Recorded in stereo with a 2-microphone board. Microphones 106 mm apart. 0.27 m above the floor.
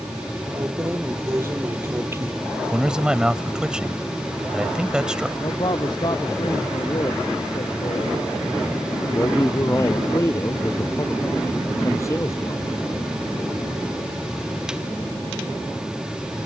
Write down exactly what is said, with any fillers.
Open and closing my control key. Corners of my mouth were twitching, but I think that's struggle. No problem stopping cleaning for a minute, well, you were all creative with the public fifty percent sales guy.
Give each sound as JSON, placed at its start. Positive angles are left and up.
{"t": 0.6, "sound": "keys jangling", "side_deg": -20}
{"t": 2.7, "sound": "a man speaking", "side_deg": -10}
{"t": 5.4, "sound": "a man speaking", "side_deg": 40}
{"t": 9.1, "sound": "a man speaking", "side_deg": 30}